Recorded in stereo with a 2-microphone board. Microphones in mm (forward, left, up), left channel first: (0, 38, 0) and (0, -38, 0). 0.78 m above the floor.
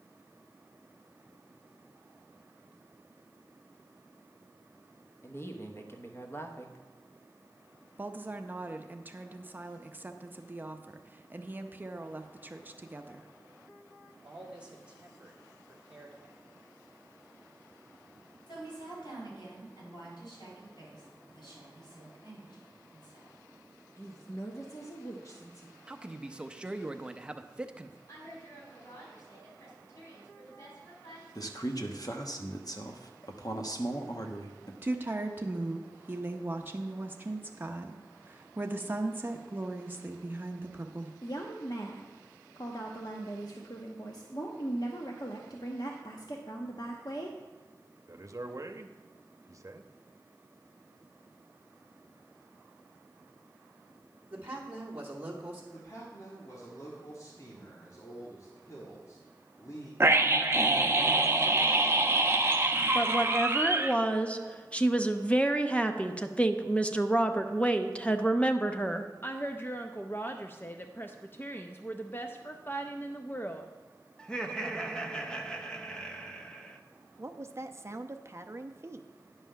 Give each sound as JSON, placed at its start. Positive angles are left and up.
{"t": 5.2, "sound": "a woman speaking", "side_deg": 30, "distance_m": 1.0}
{"t": 8.0, "sound": "a woman speaking", "side_deg": -25, "distance_m": 0.6}
{"t": 14.2, "sound": "a man speaking", "side_deg": -15, "distance_m": 2.5}
{"t": 18.5, "sound": "a woman speaking", "side_deg": 70, "distance_m": 4.5}
{"t": 24.0, "sound": "a woman speaking", "side_deg": 45, "distance_m": 1.1}
{"t": 25.9, "sound": "a man speaking", "side_deg": -15, "distance_m": 0.5}
{"t": 28.1, "sound": "a woman speaking", "side_deg": 40, "distance_m": 5.5}
{"t": 31.4, "sound": "a man speaking", "side_deg": 55, "distance_m": 1.1}
{"t": 34.8, "sound": "a woman speaking", "side_deg": -25, "distance_m": 0.8}
{"t": 41.2, "sound": "a woman speaking", "side_deg": 60, "distance_m": 0.9}
{"t": 48.1, "sound": "a man speaking", "side_deg": -45, "distance_m": 0.8}
{"t": 54.3, "sound": "a man speaking", "side_deg": -25, "distance_m": 2.5}
{"t": 55.7, "sound": "a man speaking", "side_deg": 45, "distance_m": 1.6}
{"t": 60.0, "sound": "a scream", "side_deg": -30, "distance_m": 1.0}
{"t": 63.0, "sound": "a woman speaking", "side_deg": 15, "distance_m": 0.6}
{"t": 69.2, "sound": "a woman speaking", "side_deg": 30, "distance_m": 0.5}
{"t": 74.2, "sound": "laughter", "side_deg": 10, "distance_m": 0.8}
{"t": 77.2, "sound": "a woman speaking", "side_deg": -35, "distance_m": 0.6}